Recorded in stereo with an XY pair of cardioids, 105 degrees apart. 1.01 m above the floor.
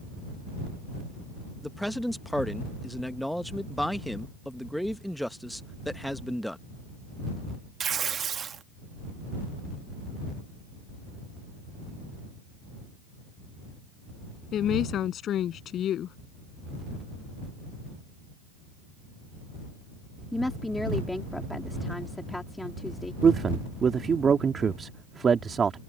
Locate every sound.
1.6 s a man speaking: 5° left
7.8 s tearing paper: 50° right
14.5 s a woman speaking: 65° left
20.3 s a woman speaking: 10° left
23.2 s a man speaking: 40° right